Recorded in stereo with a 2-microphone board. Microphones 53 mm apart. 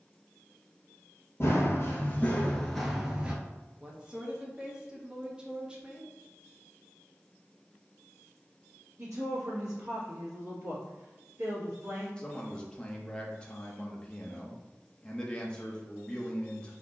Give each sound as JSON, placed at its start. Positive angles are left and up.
{"t": 1.4, "sound": "running footsteps", "side_deg": 50, "distance_m": 1.4}
{"t": 3.8, "sound": "a woman speaking", "side_deg": -20, "distance_m": 0.9}
{"t": 9.0, "sound": "a woman speaking", "side_deg": -60, "distance_m": 1.8}
{"t": 12.2, "sound": "a man speaking", "side_deg": 15, "distance_m": 0.6}